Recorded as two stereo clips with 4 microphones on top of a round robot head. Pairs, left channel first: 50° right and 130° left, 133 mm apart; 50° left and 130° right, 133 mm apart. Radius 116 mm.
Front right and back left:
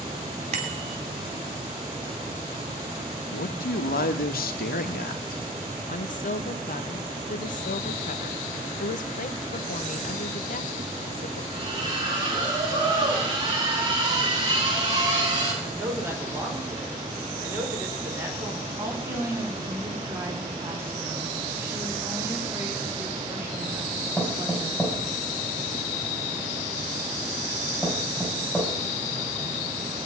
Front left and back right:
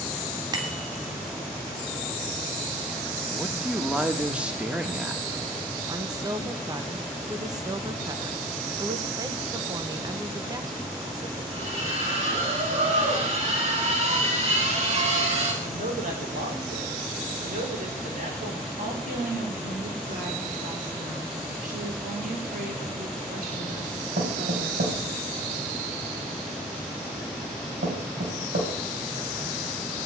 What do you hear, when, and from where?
0.5 s a bicycle bell: 170° left, 2.5 m
3.3 s a man speaking: 50° right, 1.5 m
5.9 s a woman speaking: 70° right, 1.3 m
11.5 s a splash: 170° right, 6.5 m
15.6 s a man speaking: 155° right, 5.5 m
18.8 s a woman speaking: 155° right, 4 m
24.2 s knocking: 140° right, 5.5 m